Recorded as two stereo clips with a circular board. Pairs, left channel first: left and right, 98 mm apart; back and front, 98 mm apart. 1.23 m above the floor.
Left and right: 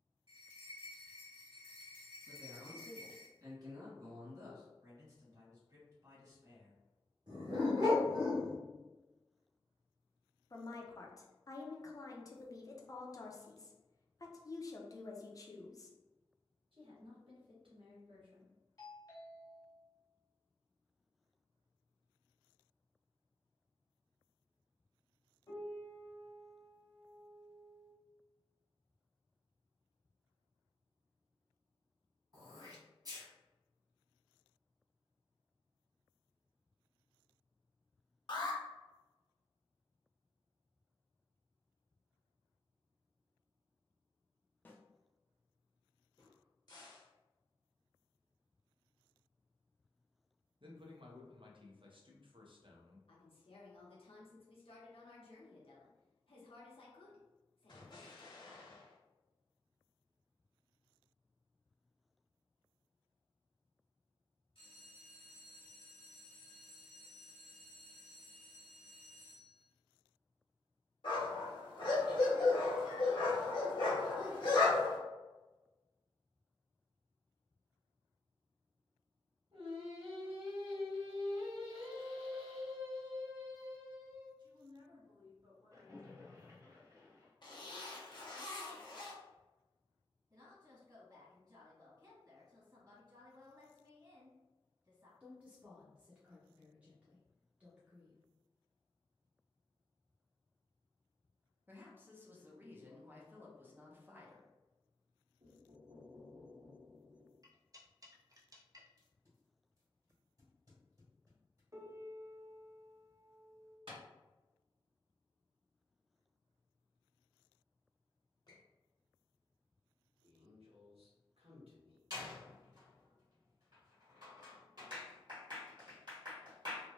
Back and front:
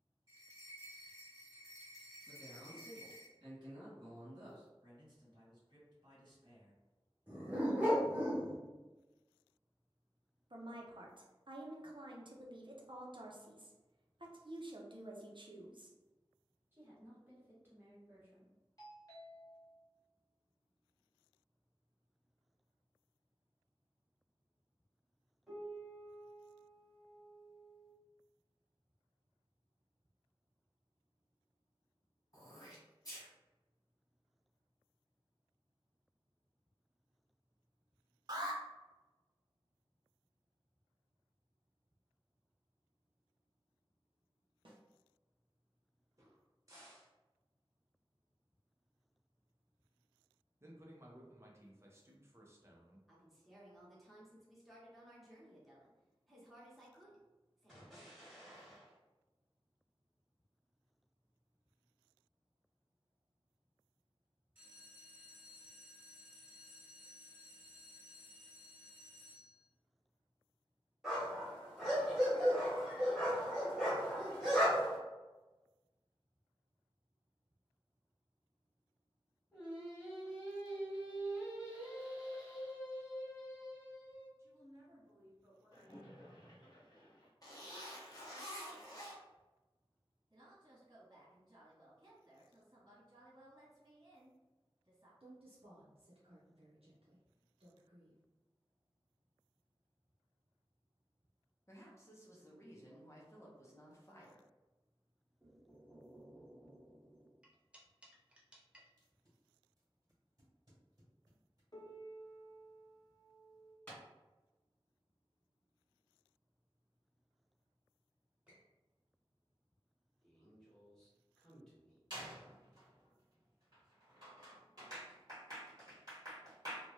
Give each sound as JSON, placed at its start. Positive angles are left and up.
{"t": 0.3, "sound": "a bell", "azimuth_deg": -55, "distance_m": 1.5}
{"t": 2.3, "sound": "a man speaking", "azimuth_deg": -40, "distance_m": 1.7}
{"t": 4.8, "sound": "a man speaking", "azimuth_deg": -40, "distance_m": 1.6}
{"t": 7.3, "sound": "a dog barking", "azimuth_deg": -70, "distance_m": 1.4}
{"t": 10.5, "sound": "a woman speaking", "azimuth_deg": 35, "distance_m": 0.5}
{"t": 16.7, "sound": "a woman speaking", "azimuth_deg": -70, "distance_m": 1.3}
{"t": 18.8, "sound": "a doorbell", "azimuth_deg": 135, "distance_m": 1.1}
{"t": 25.5, "sound": "a piano", "azimuth_deg": 80, "distance_m": 1.2}
{"t": 32.3, "sound": "throat clearing", "azimuth_deg": -130, "distance_m": 1.2}
{"t": 38.3, "sound": "an alarm", "azimuth_deg": 50, "distance_m": 0.6}
{"t": 44.6, "sound": "a snare drum", "azimuth_deg": 20, "distance_m": 0.6}
{"t": 46.2, "sound": "a crack", "azimuth_deg": 55, "distance_m": 0.9}
{"t": 50.6, "sound": "a man speaking", "azimuth_deg": -60, "distance_m": 0.6}
{"t": 53.1, "sound": "a woman speaking", "azimuth_deg": 90, "distance_m": 1.0}
{"t": 57.7, "sound": "an explosion", "azimuth_deg": 85, "distance_m": 1.4}
{"t": 64.5, "sound": "a bell", "azimuth_deg": 70, "distance_m": 1.2}
{"t": 71.0, "sound": "a dog barking", "azimuth_deg": 85, "distance_m": 1.2}
{"t": 79.5, "sound": "singing", "azimuth_deg": -80, "distance_m": 1.5}
{"t": 84.4, "sound": "a woman speaking", "azimuth_deg": -60, "distance_m": 1.2}
{"t": 85.7, "sound": "a splash", "azimuth_deg": -140, "distance_m": 1.0}
{"t": 87.4, "sound": "a zipper", "azimuth_deg": 130, "distance_m": 0.8}
{"t": 90.3, "sound": "a woman speaking", "azimuth_deg": -45, "distance_m": 1.7}
{"t": 95.2, "sound": "a woman speaking", "azimuth_deg": -15, "distance_m": 0.7}
{"t": 101.7, "sound": "a woman speaking", "azimuth_deg": -145, "distance_m": 0.6}
{"t": 105.4, "sound": "knocking", "azimuth_deg": -90, "distance_m": 1.2}
{"t": 107.4, "sound": "cutlery clinking", "azimuth_deg": -70, "distance_m": 0.6}
{"t": 109.0, "sound": "tape being pulled", "azimuth_deg": -45, "distance_m": 1.6}
{"t": 111.7, "sound": "a piano", "azimuth_deg": -140, "distance_m": 0.5}
{"t": 113.9, "sound": "tapping", "azimuth_deg": -105, "distance_m": 1.7}
{"t": 118.5, "sound": "a squeak", "azimuth_deg": 75, "distance_m": 1.5}
{"t": 120.2, "sound": "a man speaking", "azimuth_deg": -95, "distance_m": 1.2}
{"t": 122.1, "sound": "a door slam", "azimuth_deg": -50, "distance_m": 1.4}
{"t": 124.9, "sound": "a clap", "azimuth_deg": -50, "distance_m": 1.4}